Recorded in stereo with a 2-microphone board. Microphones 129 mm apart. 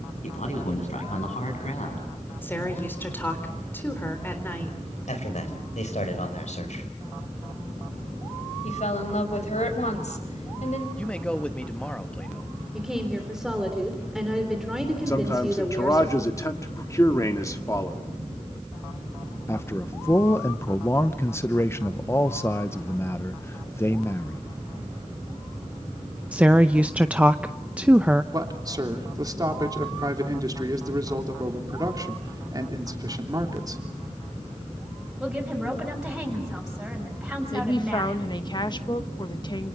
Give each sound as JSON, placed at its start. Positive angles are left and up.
{"t": 0.2, "sound": "a man speaking", "side_deg": 65, "distance_m": 7.5}
{"t": 2.4, "sound": "a woman speaking", "side_deg": 15, "distance_m": 3.5}
{"t": 5.1, "sound": "a man speaking", "side_deg": 65, "distance_m": 5.0}
{"t": 8.6, "sound": "a woman speaking", "side_deg": 65, "distance_m": 4.0}
{"t": 11.0, "sound": "a man speaking", "side_deg": 10, "distance_m": 1.3}
{"t": 12.7, "sound": "a woman speaking", "side_deg": -5, "distance_m": 3.5}
{"t": 15.1, "sound": "a man speaking", "side_deg": 25, "distance_m": 1.6}
{"t": 19.5, "sound": "a man speaking", "side_deg": 20, "distance_m": 0.8}
{"t": 26.3, "sound": "a woman speaking", "side_deg": -10, "distance_m": 0.6}
{"t": 28.3, "sound": "a man speaking", "side_deg": -30, "distance_m": 3.0}
{"t": 35.2, "sound": "a woman speaking", "side_deg": 0, "distance_m": 6.0}
{"t": 37.5, "sound": "a man speaking", "side_deg": 35, "distance_m": 1.3}